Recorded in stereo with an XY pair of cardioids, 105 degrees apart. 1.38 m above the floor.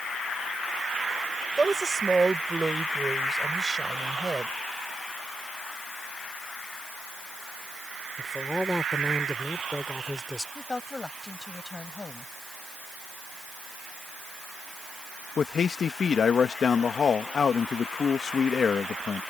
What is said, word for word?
There was a small blue bruise on his shining head. But for all that, the man did not break off his dis- He felt reluctant to return home. With hasty feet, I rushed down the hall, out into the cool, sweet air of the plant.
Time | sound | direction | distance
1.6 | a woman speaking | 20° right | ?
8.2 | a man speaking | 5° left | ?
10.6 | a woman speaking | 20° left | ?
15.4 | a man speaking | 45° left | ?